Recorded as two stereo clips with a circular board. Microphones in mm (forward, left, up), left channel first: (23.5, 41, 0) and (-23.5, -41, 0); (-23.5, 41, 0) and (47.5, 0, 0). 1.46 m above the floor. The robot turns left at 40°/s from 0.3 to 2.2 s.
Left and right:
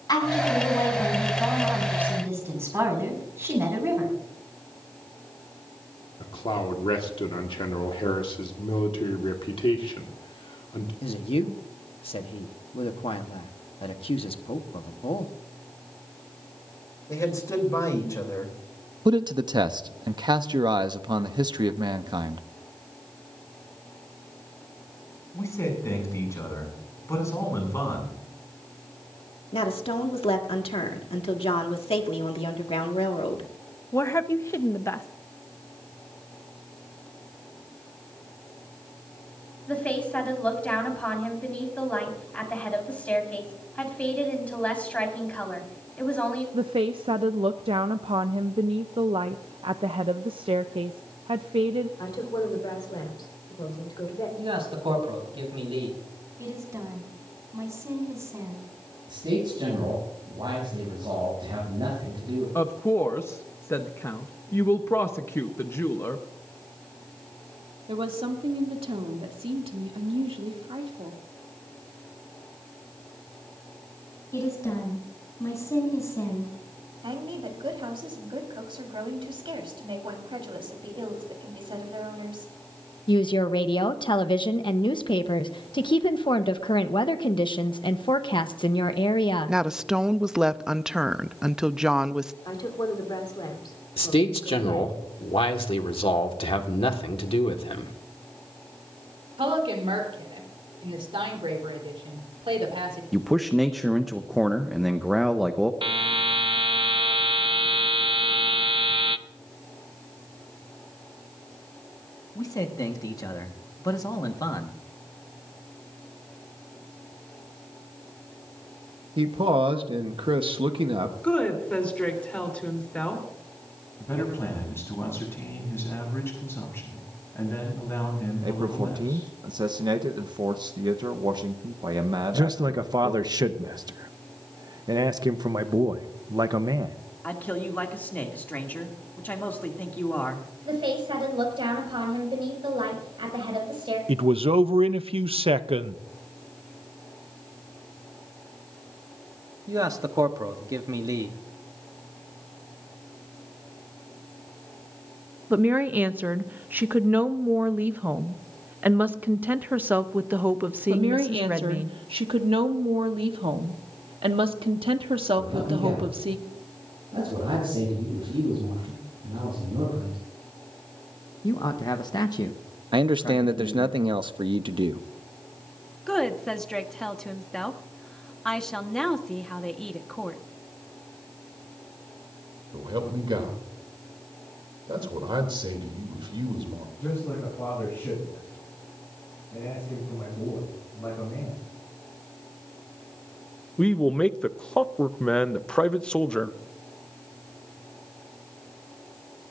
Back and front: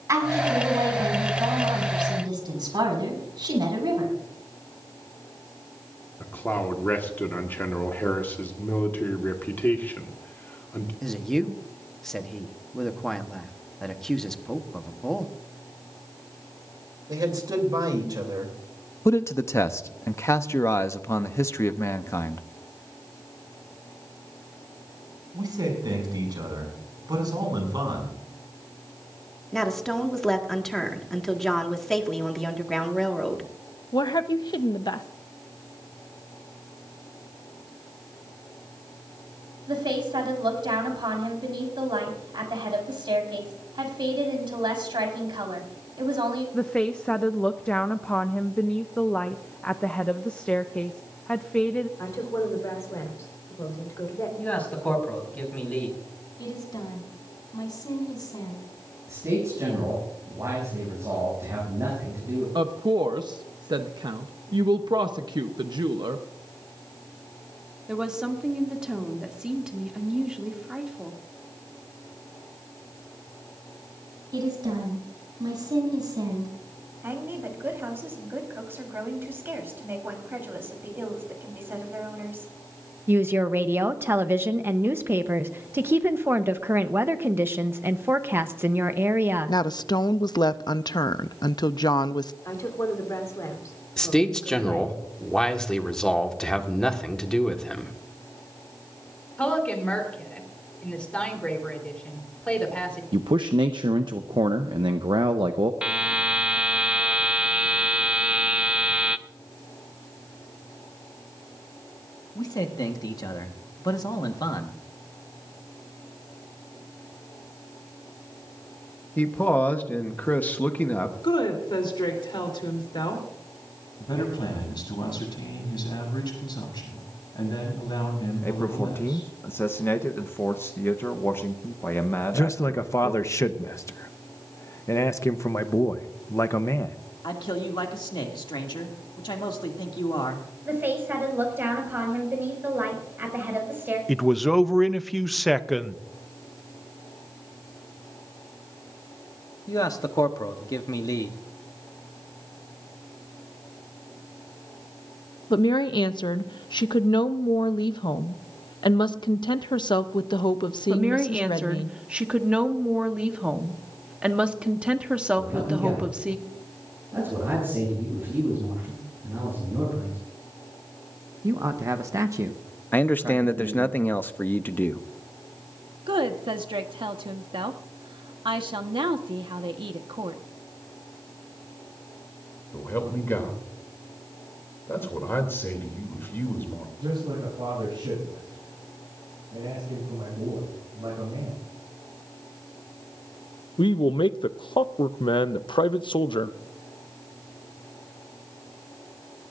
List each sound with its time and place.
0.1 s a woman speaking: 20° left, 5.5 m; by 4.1 s 55° right, 5.5 m
6.2 s a man speaking: 85° left, 1.5 m
11.0 s a man speaking: 65° left, 1.1 m
17.1 s a man speaking: 5° left, 3 m
19.1 s a man speaking: 155° right, 0.7 m
25.3 s a man speaking: 5° left, 6 m
29.5 s a woman speaking: 65° left, 1.7 m
33.9 s a woman speaking: 120° left, 0.9 m
39.7 s a woman speaking: 15° right, 4.5 m
46.5 s a woman speaking: 135° right, 0.6 m
52.0 s a woman speaking: 100° left, 4 m
54.4 s a man speaking: 140° right, 5.5 m
56.4 s a woman speaking: 175° right, 5.5 m
59.1 s a man speaking: 80° right, 7 m
62.5 s a woman speaking: straight ahead, 0.8 m
67.9 s a woman speaking: 110° right, 2.5 m
74.3 s a woman speaking: 5° left, 7 m
77.0 s a woman speaking: 90° right, 4 m
83.1 s a woman speaking: 30° left, 0.9 m
89.5 s a woman speaking: 160° left, 0.5 m
92.5 s a woman speaking: 100° left, 3.5 m
94.0 s a man speaking: 70° left, 1.5 m
99.4 s a woman speaking: 135° right, 3.5 m
103.1 s a man speaking: 30° right, 0.7 m
105.8 s a buzzer: 105° right, 0.6 m
112.3 s a man speaking: 110° left, 1.4 m
119.2 s a man speaking: 140° right, 1.0 m
121.2 s a woman speaking: 135° left, 3.5 m
124.0 s a man speaking: 125° left, 7.5 m
128.4 s a man speaking: 150° right, 0.9 m
132.3 s a man speaking: 160° right, 0.8 m
137.2 s a man speaking: 130° left, 2.5 m
140.7 s a woman speaking: 95° right, 6 m
144.1 s a man speaking: 120° right, 0.5 m
149.7 s a man speaking: 170° right, 1.0 m
155.5 s a woman speaking: 170° left, 0.6 m
160.9 s a woman speaking: 105° right, 1.1 m
165.4 s a man speaking: 95° right, 9 m
171.4 s a man speaking: 20° left, 0.9 m
172.9 s a man speaking: 145° right, 0.6 m
176.1 s a woman speaking: 25° right, 1.2 m
182.7 s a man speaking: 150° right, 3 m
187.0 s a man speaking: 5° right, 8 m
193.8 s a man speaking: 140° left, 0.5 m